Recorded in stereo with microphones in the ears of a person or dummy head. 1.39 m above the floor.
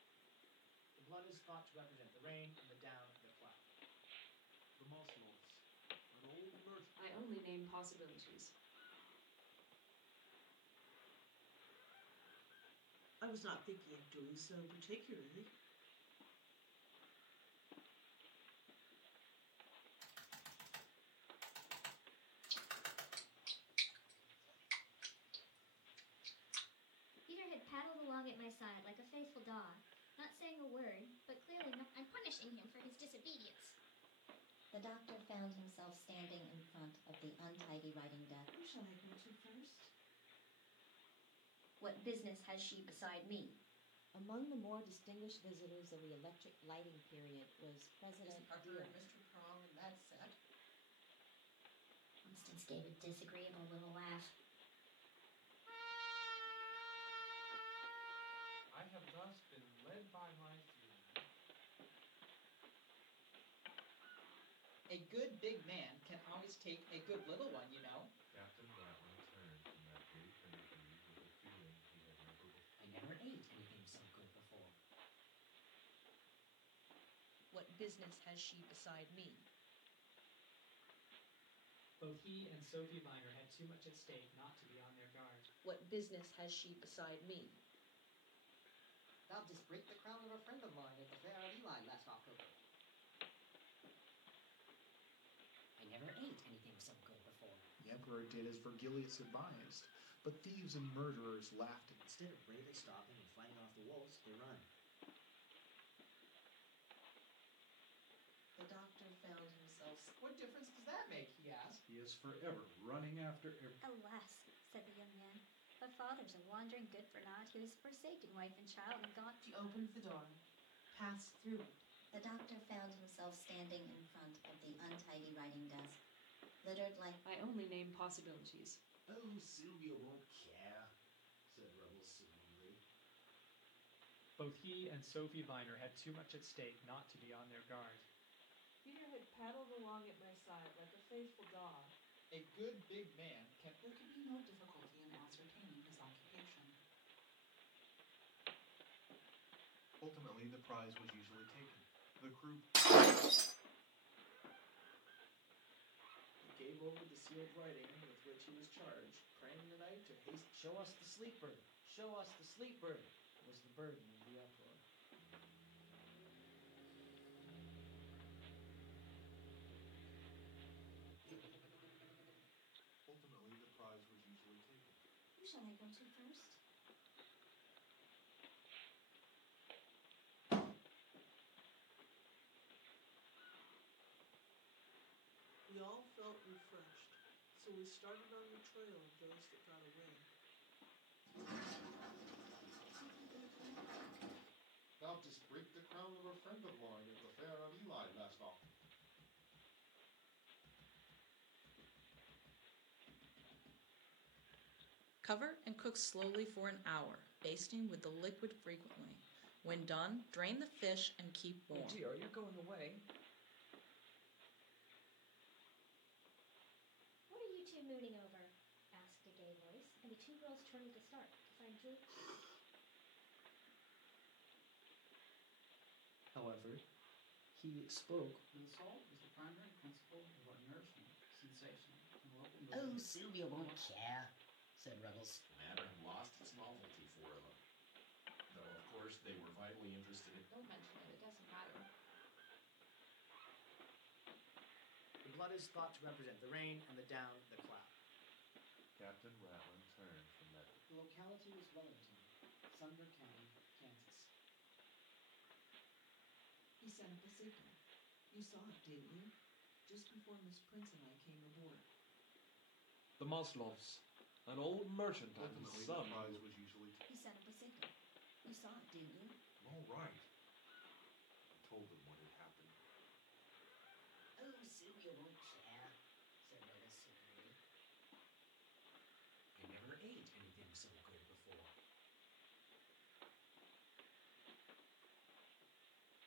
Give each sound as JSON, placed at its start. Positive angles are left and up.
{"t": 1.0, "sound": "a man speaking", "side_deg": -20, "distance_m": 1.9}
{"t": 4.8, "sound": "a man speaking", "side_deg": 70, "distance_m": 0.5}
{"t": 7.0, "sound": "a woman speaking", "side_deg": -30, "distance_m": 2.5}
{"t": 13.2, "sound": "a woman speaking", "side_deg": -70, "distance_m": 1.7}
{"t": 20.0, "sound": "typing on a keyboard", "side_deg": -35, "distance_m": 1.6}
{"t": 22.5, "sound": "a splash", "side_deg": -55, "distance_m": 3.0}
{"t": 27.3, "sound": "a woman speaking", "side_deg": 65, "distance_m": 0.6}
{"t": 31.9, "sound": "a woman speaking", "side_deg": 55, "distance_m": 0.6}
{"t": 34.7, "sound": "a woman speaking", "side_deg": 30, "distance_m": 0.9}
{"t": 38.6, "sound": "a woman speaking", "side_deg": 45, "distance_m": 0.9}
{"t": 41.8, "sound": "a woman speaking", "side_deg": -5, "distance_m": 1.2}
{"t": 44.1, "sound": "a woman speaking", "side_deg": 30, "distance_m": 0.6}
{"t": 48.2, "sound": "a woman speaking", "side_deg": -60, "distance_m": 1.9}
{"t": 52.2, "sound": "a woman speaking", "side_deg": -15, "distance_m": 1.5}
{"t": 55.7, "sound": "a trumpet", "side_deg": 0, "distance_m": 1.7}
{"t": 58.7, "sound": "a man speaking", "side_deg": 5, "distance_m": 1.6}
{"t": 64.9, "sound": "a woman speaking", "side_deg": -45, "distance_m": 1.7}
{"t": 68.3, "sound": "a man speaking", "side_deg": -5, "distance_m": 1.7}
{"t": 72.8, "sound": "a woman speaking", "side_deg": 30, "distance_m": 1.2}
{"t": 77.5, "sound": "a woman speaking", "side_deg": -60, "distance_m": 0.6}
{"t": 82.0, "sound": "a man speaking", "side_deg": 30, "distance_m": 1.3}
{"t": 85.6, "sound": "a woman speaking", "side_deg": 20, "distance_m": 0.6}
{"t": 89.3, "sound": "a man speaking", "side_deg": -10, "distance_m": 1.5}
{"t": 95.8, "sound": "a woman speaking", "side_deg": -40, "distance_m": 0.8}
{"t": 97.8, "sound": "a man speaking", "side_deg": 85, "distance_m": 0.7}
{"t": 102.0, "sound": "a man speaking", "side_deg": -70, "distance_m": 1.6}
{"t": 108.6, "sound": "a woman speaking", "side_deg": -40, "distance_m": 3.0}
{"t": 110.2, "sound": "a woman speaking", "side_deg": -45, "distance_m": 1.8}
{"t": 111.9, "sound": "a man speaking", "side_deg": -20, "distance_m": 0.9}
{"t": 113.8, "sound": "a woman speaking", "side_deg": -65, "distance_m": 0.8}
{"t": 119.4, "sound": "a woman speaking", "side_deg": -25, "distance_m": 2.5}
{"t": 122.1, "sound": "a woman speaking", "side_deg": -40, "distance_m": 2.5}
{"t": 127.2, "sound": "a woman speaking", "side_deg": -45, "distance_m": 0.7}
{"t": 129.1, "sound": "a man speaking", "side_deg": -75, "distance_m": 1.2}
{"t": 134.4, "sound": "a man speaking", "side_deg": 20, "distance_m": 0.7}
{"t": 138.8, "sound": "a woman speaking", "side_deg": 35, "distance_m": 1.3}
{"t": 142.3, "sound": "a woman speaking", "side_deg": 30, "distance_m": 1.3}
{"t": 143.8, "sound": "a woman speaking", "side_deg": -35, "distance_m": 2.0}
{"t": 150.0, "sound": "a man speaking", "side_deg": 0, "distance_m": 1.2}
{"t": 152.7, "sound": "breaking glass", "side_deg": -15, "distance_m": 2.0}
{"t": 156.4, "sound": "a man speaking", "side_deg": -15, "distance_m": 1.7}
{"t": 160.5, "sound": "a man speaking", "side_deg": -10, "distance_m": 1.1}
{"t": 165.2, "sound": "a microwave", "side_deg": 55, "distance_m": 0.7}
{"t": 171.2, "sound": "cutlery clinking", "side_deg": -35, "distance_m": 2.0}
{"t": 173.1, "sound": "a man speaking", "side_deg": 25, "distance_m": 1.2}
{"t": 175.4, "sound": "a woman speaking", "side_deg": -35, "distance_m": 2.5}
{"t": 180.5, "sound": "a thud", "side_deg": -15, "distance_m": 2.5}
{"t": 185.7, "sound": "a woman speaking", "side_deg": -55, "distance_m": 1.0}
{"t": 191.3, "sound": "a sliding door", "side_deg": -60, "distance_m": 3.0}
{"t": 195.0, "sound": "a man speaking", "side_deg": -45, "distance_m": 2.0}
{"t": 198.6, "sound": "tapping", "side_deg": -35, "distance_m": 1.6}
{"t": 205.2, "sound": "a woman speaking", "side_deg": -60, "distance_m": 0.5}
{"t": 211.7, "sound": "a man speaking", "side_deg": 0, "distance_m": 1.0}
{"t": 217.3, "sound": "a woman speaking", "side_deg": -5, "distance_m": 1.1}
{"t": 222.1, "sound": "a cough", "side_deg": -50, "distance_m": 3.0}
{"t": 226.3, "sound": "a man speaking", "side_deg": -45, "distance_m": 0.8}
{"t": 228.5, "sound": "a man speaking", "side_deg": -55, "distance_m": 3.0}
{"t": 232.7, "sound": "a man speaking", "side_deg": 15, "distance_m": 0.8}
{"t": 235.5, "sound": "a man speaking", "side_deg": -25, "distance_m": 3.0}
{"t": 240.5, "sound": "a woman speaking", "side_deg": -35, "distance_m": 1.3}
{"t": 245.2, "sound": "a man speaking", "side_deg": 65, "distance_m": 0.6}
{"t": 248.9, "sound": "a man speaking", "side_deg": 5, "distance_m": 0.7}
{"t": 250.9, "sound": "a man speaking", "side_deg": 25, "distance_m": 1.1}
{"t": 256.8, "sound": "a woman speaking", "side_deg": 40, "distance_m": 1.2}
{"t": 263.2, "sound": "a man speaking", "side_deg": 30, "distance_m": 0.6}
{"t": 265.4, "sound": "a man speaking", "side_deg": 10, "distance_m": 1.2}
{"t": 267.1, "sound": "a woman speaking", "side_deg": -35, "distance_m": 0.9}
{"t": 269.6, "sound": "a man speaking", "side_deg": 55, "distance_m": 0.8}
{"t": 274.4, "sound": "a man speaking", "side_deg": -40, "distance_m": 2.5}
{"t": 279.6, "sound": "a woman speaking", "side_deg": -65, "distance_m": 2.0}